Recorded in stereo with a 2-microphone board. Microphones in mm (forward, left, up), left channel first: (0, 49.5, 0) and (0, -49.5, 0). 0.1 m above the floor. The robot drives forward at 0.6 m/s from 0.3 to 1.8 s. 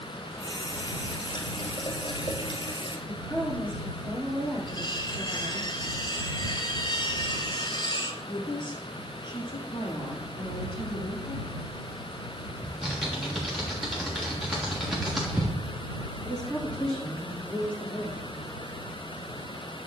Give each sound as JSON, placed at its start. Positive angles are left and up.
{"t": 0.4, "sound": "a running tap", "side_deg": 45, "distance_m": 1.5}
{"t": 3.1, "sound": "a woman speaking", "side_deg": 15, "distance_m": 5.0}
{"t": 4.7, "sound": "cutlery clinking", "side_deg": 50, "distance_m": 1.2}
{"t": 8.3, "sound": "a woman speaking", "side_deg": 55, "distance_m": 2.5}
{"t": 12.6, "sound": "typing on a keyboard", "side_deg": 0, "distance_m": 3.0}
{"t": 16.2, "sound": "a woman speaking", "side_deg": 10, "distance_m": 4.5}